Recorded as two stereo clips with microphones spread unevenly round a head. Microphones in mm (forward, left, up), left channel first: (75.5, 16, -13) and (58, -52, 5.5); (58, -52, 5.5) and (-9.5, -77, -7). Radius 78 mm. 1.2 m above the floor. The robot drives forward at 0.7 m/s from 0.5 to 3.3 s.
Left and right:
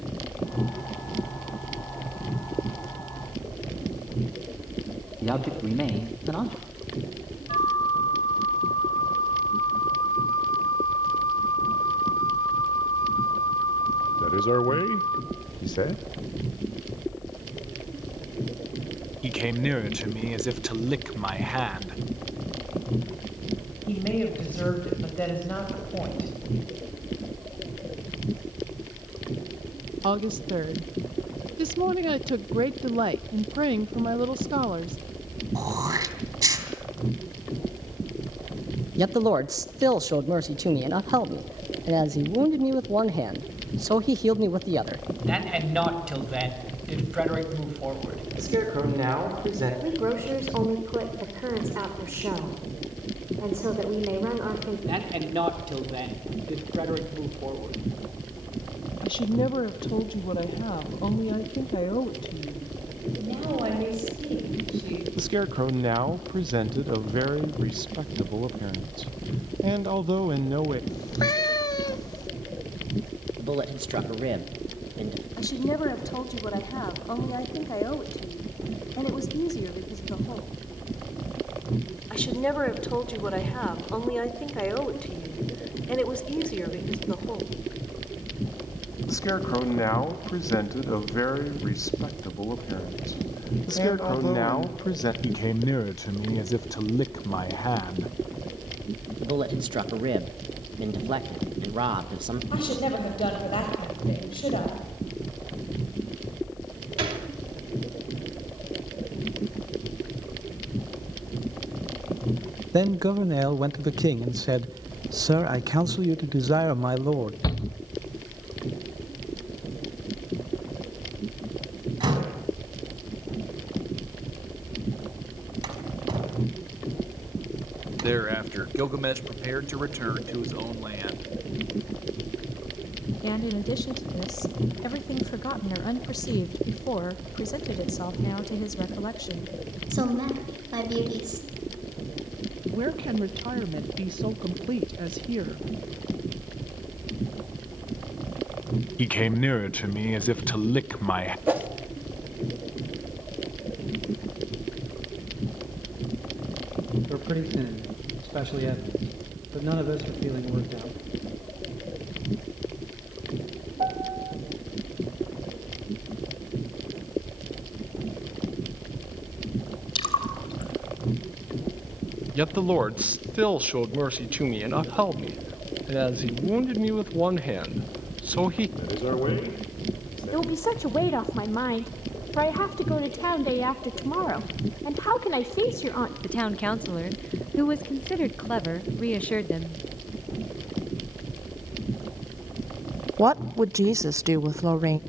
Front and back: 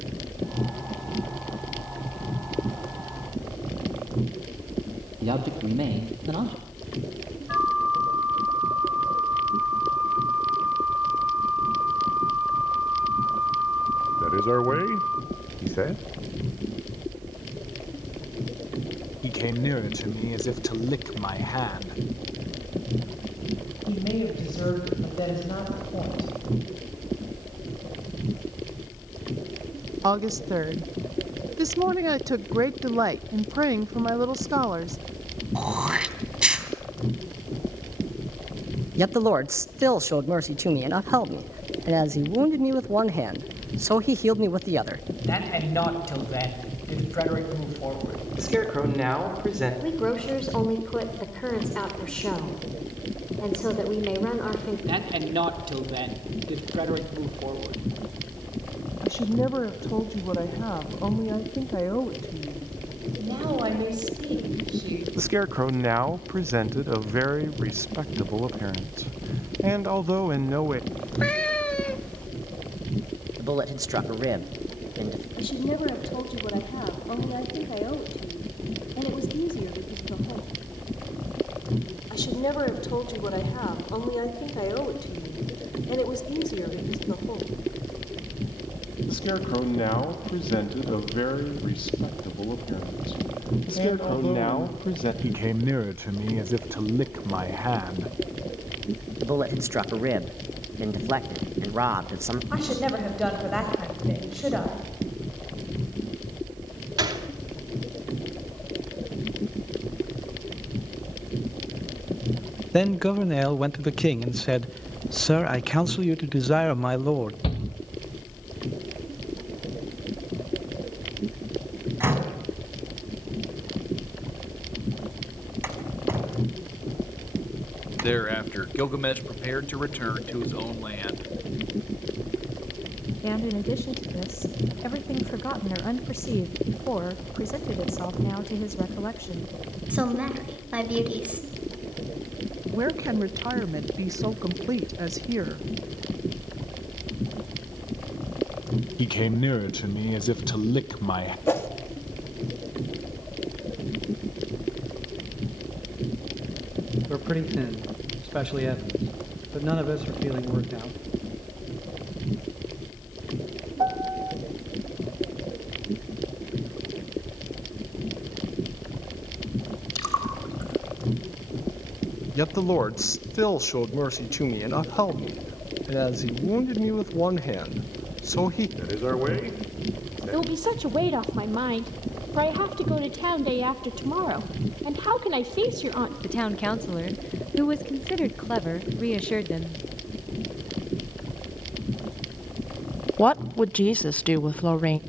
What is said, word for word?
The object remains an object. That is our way, he said. He came nearer to me as if to lick my hand. He may have deserved it, but that is not the point. August third. This morning I took great delight in praying for my little scholars. Yet the Lord still showed mercy to me and upheld me, and as he wounded me with one hand, so he healed me with the other. Then and not till then did Frederick move forward. The Scarecrow now presents... We grocers only put the currants out for show, and so that we may run our fingers... Then and not till then did Frederick move forward. I should never have told you what I have, only I think I owe it to you. Now I may speak. She... The Scarecrow now presented a very respectable appearance, and although in no way... The bullet had struck a rib. And I should never have told you what I have, only I think I owe it to you, and it was easier because of the hole. I should never have told you what I have, only I think I owe it to you, and it was easier because of the hole. The Scarecrow now presented a very respectable appearance. The Scarecrow now present... He came nearer to me as if to lick my hand. The bullet had struck a rib, been deflected, and robbed of some... I should never have done for that kind of thing, should I? Then Gouvernail went to the king and said, Sir, I counsel you to desire my lord. Thereafter, Gilgamesh prepared to return to his own land. And in addition to this, everything forgotten or unperceived before presented itself now to his recollection. So marry, my beauties. Where can retirement be so complete as here? He came nearer to me as if to lick my... We're pretty thin, especially Evans, but none of us are feeling worked out. Yet the Lord still showed mercy to me and upheld me, and as he wounded me with one hand, so he... That is our way, he said. It will be such a weight off my mind, for I have to go to town day after tomorrow. And how can I face your aunt? The town councilor, who was considered clever, reassured them. What would Jesus do with Lorraine?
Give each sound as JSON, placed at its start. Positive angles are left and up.
{"t": 5.2, "sound": "a man speaking", "azimuth_deg": 165, "distance_m": 1.9}
{"t": 7.5, "sound": "a flute", "azimuth_deg": 120, "distance_m": 1.7}
{"t": 14.2, "sound": "a man speaking", "azimuth_deg": 100, "distance_m": 0.8}
{"t": 19.2, "sound": "a man speaking", "azimuth_deg": -15, "distance_m": 0.8}
{"t": 23.9, "sound": "a woman speaking", "azimuth_deg": 5, "distance_m": 5.0}
{"t": 30.0, "sound": "a woman speaking", "azimuth_deg": -120, "distance_m": 0.6}
{"t": 35.5, "sound": "throat clearing", "azimuth_deg": -80, "distance_m": 3.0}
{"t": 39.0, "sound": "a man speaking", "azimuth_deg": -155, "distance_m": 0.5}
{"t": 45.3, "sound": "a man speaking", "azimuth_deg": -25, "distance_m": 7.0}
{"t": 48.4, "sound": "a man speaking", "azimuth_deg": -75, "distance_m": 4.0}
{"t": 49.8, "sound": "a woman speaking", "azimuth_deg": -55, "distance_m": 3.5}
{"t": 54.9, "sound": "a man speaking", "azimuth_deg": -160, "distance_m": 2.5}
{"t": 59.0, "sound": "a woman speaking", "azimuth_deg": 95, "distance_m": 1.4}
{"t": 63.2, "sound": "a woman speaking", "azimuth_deg": -140, "distance_m": 8.0}
{"t": 65.2, "sound": "a man speaking", "azimuth_deg": -120, "distance_m": 0.6}
{"t": 70.9, "sound": "a cat meowing", "azimuth_deg": 75, "distance_m": 0.5}
{"t": 73.4, "sound": "a man speaking", "azimuth_deg": -135, "distance_m": 1.4}
{"t": 75.4, "sound": "a woman speaking", "azimuth_deg": 40, "distance_m": 2.5}
{"t": 82.1, "sound": "a woman speaking", "azimuth_deg": 0, "distance_m": 3.0}
{"t": 89.1, "sound": "a man speaking", "azimuth_deg": 40, "distance_m": 2.5}
{"t": 93.7, "sound": "a man speaking", "azimuth_deg": 55, "distance_m": 1.3}
{"t": 95.2, "sound": "a man speaking", "azimuth_deg": 130, "distance_m": 0.5}
{"t": 99.2, "sound": "a man speaking", "azimuth_deg": -110, "distance_m": 1.1}
{"t": 102.5, "sound": "a woman speaking", "azimuth_deg": 110, "distance_m": 5.5}
{"t": 107.0, "sound": "a gunshot", "azimuth_deg": -135, "distance_m": 3.0}
{"t": 112.7, "sound": "a man speaking", "azimuth_deg": -70, "distance_m": 0.7}
{"t": 117.4, "sound": "a shout", "azimuth_deg": 60, "distance_m": 2.0}
{"t": 122.0, "sound": "a door slam", "azimuth_deg": -100, "distance_m": 5.5}
{"t": 128.0, "sound": "a man speaking", "azimuth_deg": -50, "distance_m": 1.0}
{"t": 133.2, "sound": "a woman speaking", "azimuth_deg": 95, "distance_m": 1.2}
{"t": 139.9, "sound": "a woman speaking", "azimuth_deg": -85, "distance_m": 5.0}
{"t": 142.7, "sound": "a woman speaking", "azimuth_deg": -120, "distance_m": 0.9}
{"t": 149.0, "sound": "a man speaking", "azimuth_deg": 15, "distance_m": 0.9}
{"t": 151.5, "sound": "a whoosh", "azimuth_deg": -40, "distance_m": 2.0}
{"t": 157.1, "sound": "a man speaking", "azimuth_deg": -85, "distance_m": 1.9}
{"t": 163.8, "sound": "a piano", "azimuth_deg": -130, "distance_m": 1.7}
{"t": 169.9, "sound": "a splash", "azimuth_deg": 85, "distance_m": 2.5}
{"t": 172.3, "sound": "a man speaking", "azimuth_deg": -30, "distance_m": 0.9}
{"t": 178.8, "sound": "a man speaking", "azimuth_deg": 100, "distance_m": 3.0}
{"t": 180.3, "sound": "a woman speaking", "azimuth_deg": 145, "distance_m": 1.2}
{"t": 186.2, "sound": "a woman speaking", "azimuth_deg": 105, "distance_m": 0.6}
{"t": 193.2, "sound": "a woman speaking", "azimuth_deg": -55, "distance_m": 0.6}